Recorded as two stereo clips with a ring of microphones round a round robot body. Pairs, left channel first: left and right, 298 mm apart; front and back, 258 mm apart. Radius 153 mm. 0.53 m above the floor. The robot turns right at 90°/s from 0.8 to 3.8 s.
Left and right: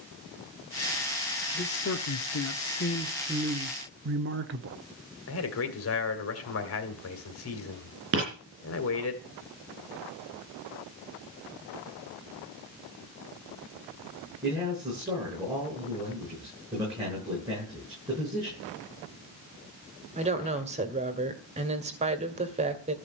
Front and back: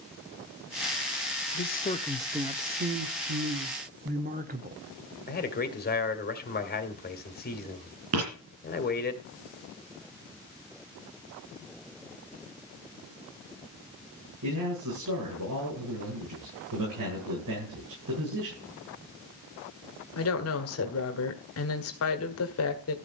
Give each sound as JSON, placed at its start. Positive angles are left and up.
{"t": 1.5, "sound": "a man speaking", "azimuth_deg": 30, "distance_m": 1.1}
{"t": 5.3, "sound": "a man speaking", "azimuth_deg": 50, "distance_m": 2.5}
{"t": 8.1, "sound": "writing", "azimuth_deg": -140, "distance_m": 7.0}
{"t": 14.4, "sound": "a man speaking", "azimuth_deg": -170, "distance_m": 8.0}
{"t": 20.1, "sound": "a woman speaking", "azimuth_deg": -25, "distance_m": 1.8}